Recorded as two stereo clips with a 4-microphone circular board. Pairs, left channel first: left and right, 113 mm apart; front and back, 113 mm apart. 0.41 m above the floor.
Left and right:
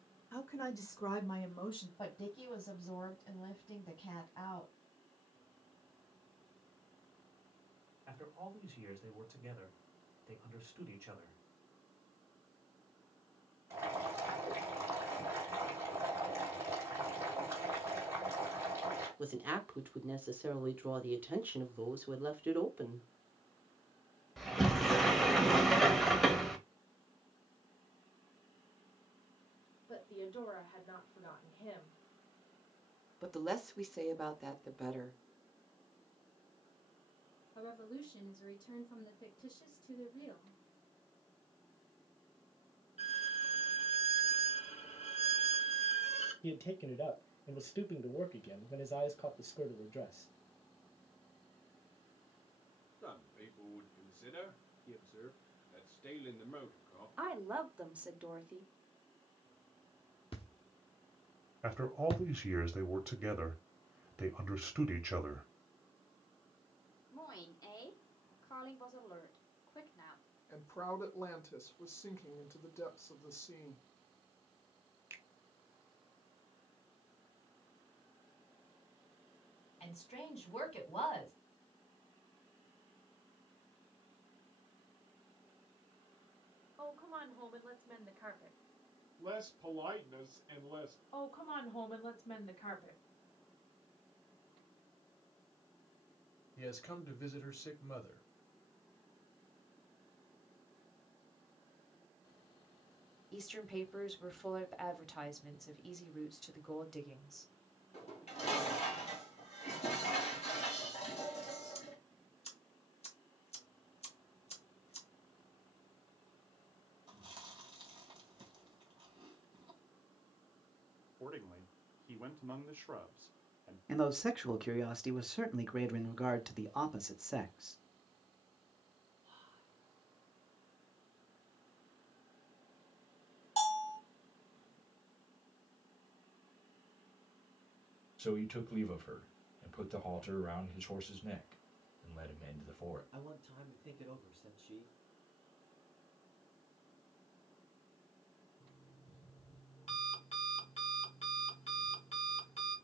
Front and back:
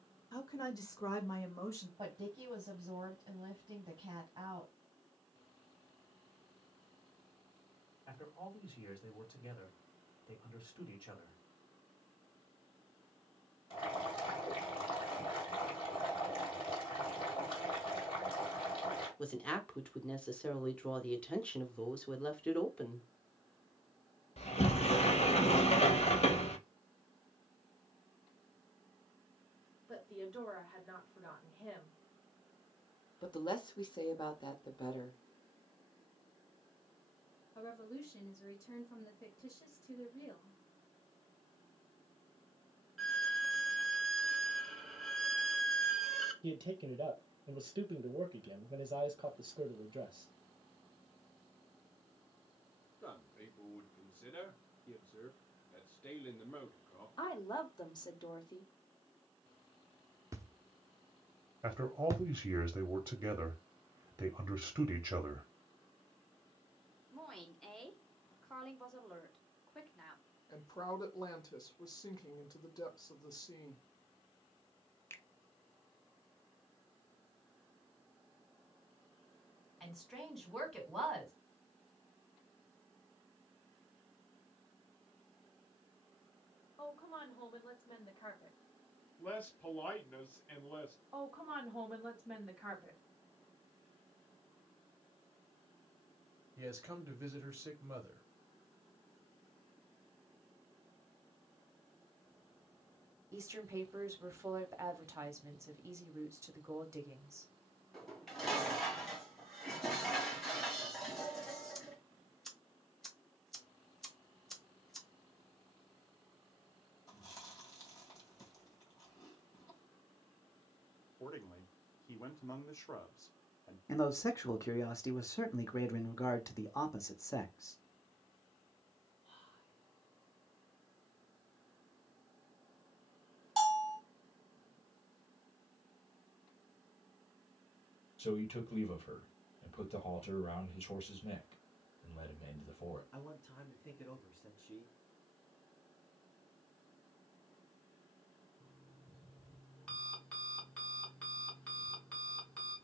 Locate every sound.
0.3 s a woman speaking: 30° left, 1.1 m; by 1.9 s 60° left, 1.7 m
2.0 s a woman speaking: 130° left, 1.9 m
8.1 s a man speaking: 30° right, 2.5 m
13.7 s boiling: 25° right, 3.5 m
19.2 s a woman speaking: 60° right, 0.9 m
24.4 s a sliding door: straight ahead, 0.8 m
29.9 s a woman speaking: 95° left, 2 m
33.2 s a woman speaking: straight ahead, 1.0 m
37.5 s a woman speaking: 55° left, 1.7 m
43.0 s a violin: 90° left, 1.0 m
46.4 s a man speaking: 140° left, 2 m
53.0 s a man speaking: 40° left, 1.2 m
57.2 s a woman speaking: 20° right, 1.2 m
60.3 s a thud: 120° left, 0.9 m
61.6 s a man speaking: 165° right, 1.0 m
67.1 s a woman speaking: 85° left, 1.5 m
70.5 s a woman speaking: 35° left, 1.1 m
75.1 s a finger snap: 45° right, 0.7 m
79.8 s a woman speaking: 90° left, 3 m
86.8 s a woman speaking: 20° right, 1.6 m
89.2 s a man speaking: 70° right, 1.8 m
91.1 s a woman speaking: 100° left, 2.5 m
96.6 s a man speaking: 135° left, 1.5 m
103.3 s a woman speaking: 175° left, 1.1 m
107.9 s dishes clattering: 85° left, 2 m
111.8 s ticking: 85° left, 1.4 m
117.1 s chewing: 50° right, 2.5 m
121.2 s a man speaking: 35° right, 1.0 m
123.9 s a man speaking: 10° right, 0.8 m
129.2 s whispering: 30° right, 3.5 m
133.6 s a bell: 85° left, 2 m
138.2 s a man speaking: 5° left, 2 m
143.1 s a man speaking: 65° right, 3 m
148.6 s an alarm clock: 80° left, 2 m